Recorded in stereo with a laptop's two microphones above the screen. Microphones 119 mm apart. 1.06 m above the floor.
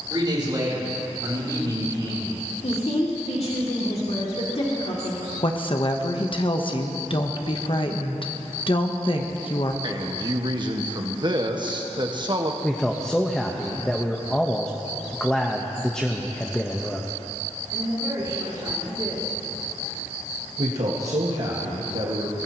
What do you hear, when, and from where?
0.1 s a man speaking: 35° right (ahead or behind), 3.5 m
2.6 s a woman speaking: 55° left (ahead or behind), 2.5 m
5.4 s a woman speaking: 45° left (ahead or behind), 1.0 m
9.8 s a man speaking: 40° right (ahead or behind), 1.4 m
12.6 s a man speaking: 5° left (ahead or behind), 1.0 m
17.7 s a woman speaking: 30° right (ahead or behind), 3 m
20.6 s a man speaking: 65° right (ahead or behind), 1.6 m